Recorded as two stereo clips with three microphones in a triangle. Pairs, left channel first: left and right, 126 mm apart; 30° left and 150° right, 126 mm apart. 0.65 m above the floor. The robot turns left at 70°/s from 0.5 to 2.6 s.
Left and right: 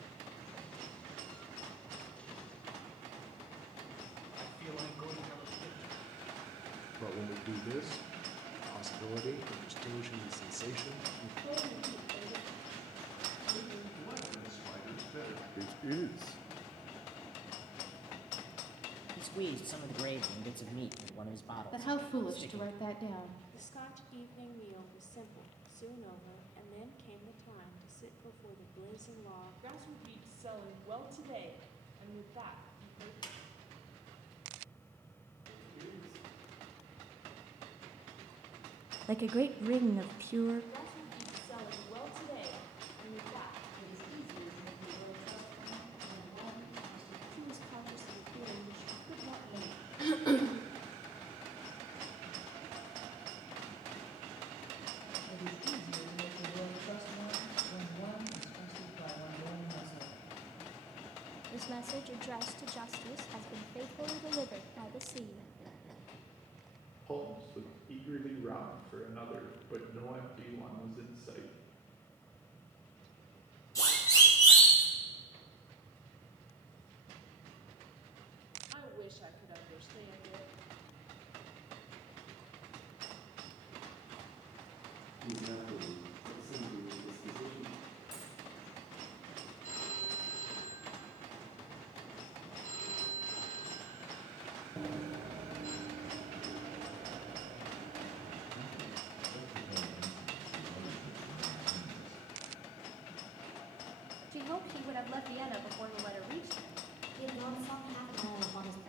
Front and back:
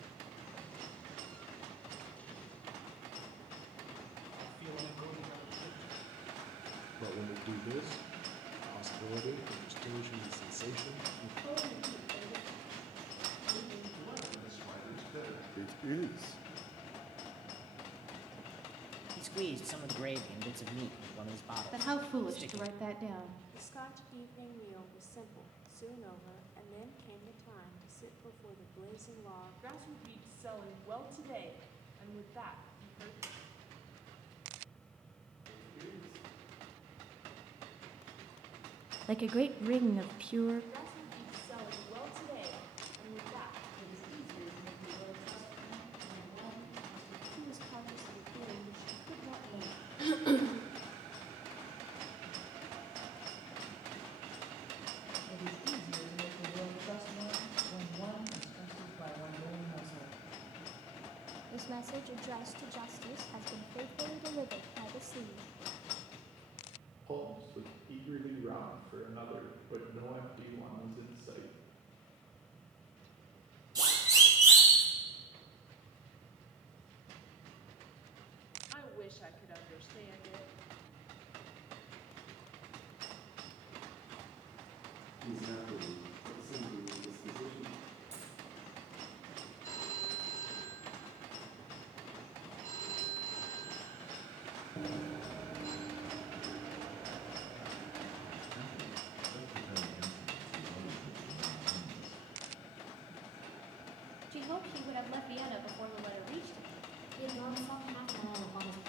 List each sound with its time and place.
4.4 s a man speaking: 175° left, 2.5 m
7.0 s a man speaking: straight behind, 1.2 m
11.4 s a woman speaking: 105° right, 7 m
14.0 s a man speaking: 160° left, 5 m
15.6 s a man speaking: 60° left, 0.6 m
19.2 s a man speaking: 115° left, 0.9 m
21.7 s a woman speaking: 130° left, 1.2 m
23.5 s a woman speaking: 95° left, 1.2 m
29.6 s a woman speaking: 75° right, 1.7 m
33.2 s a squeak: 145° left, 1.7 m
35.5 s a man speaking: 100° right, 7 m
39.1 s a woman speaking: 85° right, 0.5 m
40.7 s a woman speaking: 140° left, 2.5 m
43.8 s a woman speaking: 130° right, 4.5 m
47.3 s a woman speaking: 95° right, 1.5 m
50.0 s throat clearing: 55° left, 1.2 m
55.3 s a woman speaking: 115° left, 2.5 m
61.5 s a woman speaking: straight behind, 0.7 m
67.1 s a man speaking: 170° left, 2.5 m
73.8 s a siren: 150° left, 4 m; by 74.8 s 140° left, 4 m
78.7 s a woman speaking: 50° right, 1.5 m
85.2 s a man speaking: 120° right, 8 m
88.1 s a dropped coin: straight behind, 4 m
89.6 s a phone ringing: 90° left, 3 m
94.8 s running footsteps: 5° left, 0.7 m; by 98.4 s 85° right, 6 m
98.5 s a man speaking: 95° right, 9.5 m
104.3 s a woman speaking: 150° right, 1.4 m
107.2 s a woman speaking: 75° left, 1.8 m